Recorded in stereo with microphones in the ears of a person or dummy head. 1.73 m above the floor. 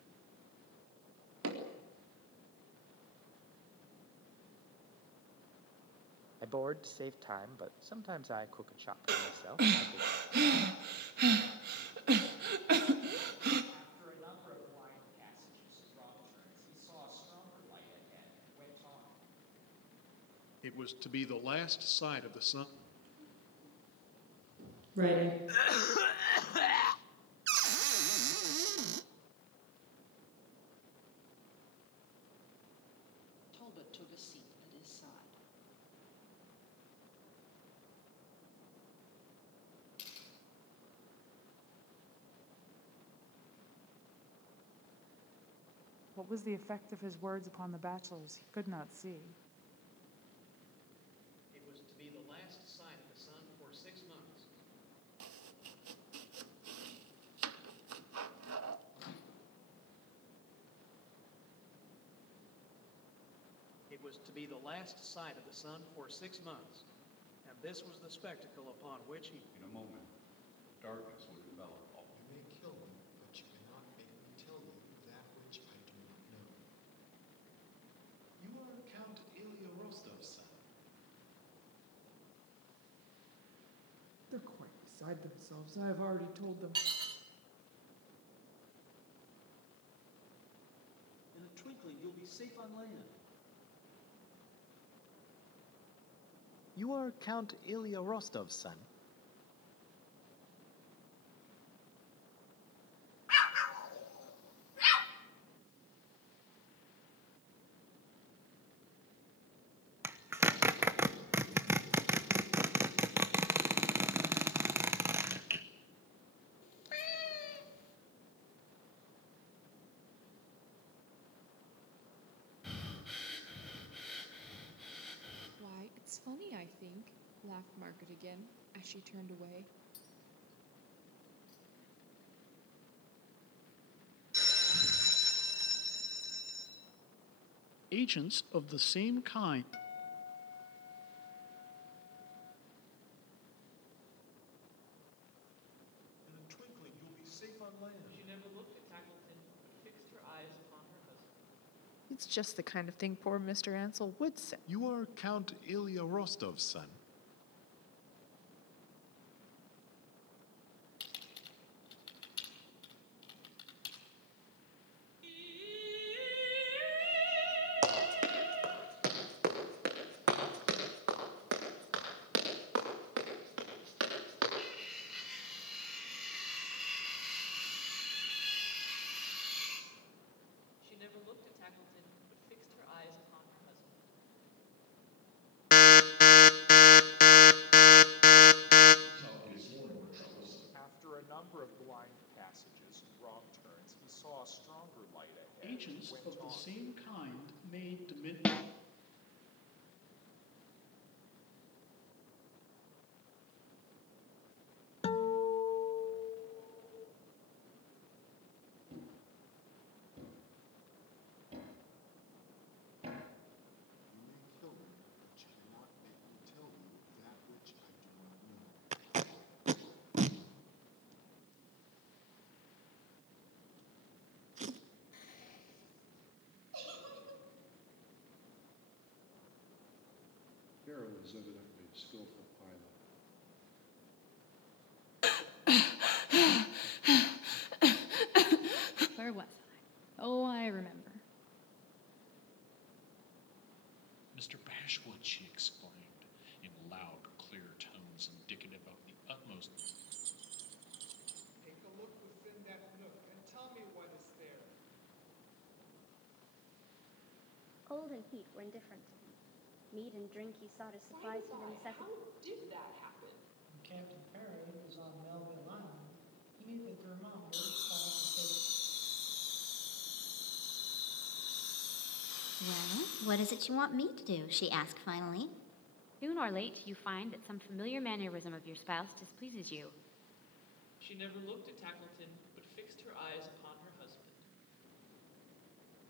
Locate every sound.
1.4 s hammering: 75° right (ahead or behind), 4 m
6.4 s a man speaking: 25° right (ahead or behind), 0.7 m
9.1 s breathing: 50° right (ahead or behind), 2 m
13.7 s a man speaking: 15° right (ahead or behind), 9.5 m
20.6 s a man speaking: 70° left (ahead or behind), 1.6 m
22.8 s writing: 45° right (ahead or behind), 6.5 m
25.5 s a cough: 45° left (ahead or behind), 0.6 m
27.5 s a cupboard door: 65° right (ahead or behind), 0.6 m
33.5 s a woman speaking: 35° left (ahead or behind), 3.5 m
40.0 s a camera shutter: 30° left (ahead or behind), 9 m
46.2 s a woman speaking: 15° right (ahead or behind), 0.7 m
51.5 s a man speaking: centre (ahead or behind), 7.5 m
55.2 s chopping: 75° right (ahead or behind), 0.9 m
59.0 s a microwave: 60° left (ahead or behind), 1.2 m
63.9 s a man speaking: centre (ahead or behind), 2.5 m
69.5 s a man speaking: 10° left (ahead or behind), 8 m
72.1 s a man speaking: 70° left (ahead or behind), 6.5 m
78.4 s a man speaking: 55° right (ahead or behind), 5.5 m
84.3 s a woman speaking: 75° right (ahead or behind), 1.6 m
86.8 s dishes clattering: 20° right (ahead or behind), 1.7 m
91.3 s a man speaking: 60° left (ahead or behind), 4 m
96.8 s a man speaking: 20° left (ahead or behind), 0.7 m
103.3 s an explosion: 85° left, 1.1 m
110.0 s a zipper: 20° right (ahead or behind), 1.1 m
116.6 s a cat meowing: 45° left (ahead or behind), 2.5 m
122.6 s breathing: 5° left (ahead or behind), 4 m
125.6 s a woman speaking: 55° right (ahead or behind), 1.1 m
129.9 s tapping: 25° left (ahead or behind), 4 m
134.3 s a bell: 20° right (ahead or behind), 3.5 m
137.9 s a man speaking: 70° left (ahead or behind), 0.7 m
139.7 s a guitar: 80° left, 1.8 m
146.2 s a man speaking: 50° left (ahead or behind), 4.5 m
148.1 s a woman speaking: 10° right (ahead or behind), 7.5 m
152.1 s a woman speaking: 55° left (ahead or behind), 0.5 m
154.7 s a man speaking: 70° left (ahead or behind), 0.9 m
161.0 s typing on a keyboard: 25° left (ahead or behind), 4 m
165.2 s singing: 60° right (ahead or behind), 4.5 m
167.8 s running footsteps: 40° right (ahead or behind), 4.5 m; by 174.5 s 80° right, 9 m
174.6 s cutlery clinking: centre (ahead or behind), 4.5 m
180.8 s a woman speaking: 50° left (ahead or behind), 4.5 m
185.7 s an alarm: 35° left (ahead or behind), 0.9 m
189.1 s a man speaking: 40° right (ahead or behind), 9.5 m
190.7 s a man speaking: 15° left (ahead or behind), 2.5 m
195.6 s a man speaking: 45° left (ahead or behind), 4 m
198.4 s a snare drum: 10° left (ahead or behind), 1.4 m
205.0 s a guitar: 25° left (ahead or behind), 0.7 m
208.9 s a thud: 30° right (ahead or behind), 9 m
214.1 s a man speaking: 75° left (ahead or behind), 4 m
218.9 s tape being pulled: 40° right (ahead or behind), 0.8 m
225.1 s whispering: 40° left (ahead or behind), 2 m
226.7 s a giggle: 75° right (ahead or behind), 5 m
230.9 s a man speaking: 5° left (ahead or behind), 3.5 m
235.2 s breathing: 55° left (ahead or behind), 1.1 m
239.2 s a woman speaking: 10° left (ahead or behind), 0.8 m
244.3 s a man speaking: 40° left (ahead or behind), 1.4 m
249.8 s keys jangling: 65° right (ahead or behind), 1.9 m
251.6 s a woman speaking: 35° right (ahead or behind), 5.5 m
257.9 s a woman speaking: 5° right (ahead or behind), 1.0 m
261.1 s a woman speaking: 25° right (ahead or behind), 5.5 m
263.7 s a man speaking: 40° right (ahead or behind), 8 m
267.5 s laughter: 70° left (ahead or behind), 1.5 m
272.6 s a woman speaking: 70° left (ahead or behind), 1.5 m
276.2 s a woman speaking: 5° left (ahead or behind), 1.3 m
281.0 s a woman speaking: 50° left (ahead or behind), 5 m